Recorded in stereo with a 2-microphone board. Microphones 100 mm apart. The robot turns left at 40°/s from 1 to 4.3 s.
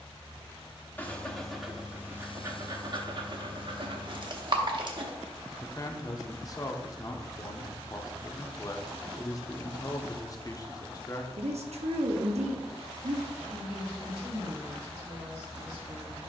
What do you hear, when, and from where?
1.0 s breathing: 15° left (ahead or behind), 0.9 m; by 5.1 s 50° right (ahead or behind), 0.9 m
5.5 s a man speaking: 35° left (ahead or behind), 0.8 m
11.4 s a woman speaking: 85° right, 1.1 m
13.4 s a woman speaking: 80° right, 3 m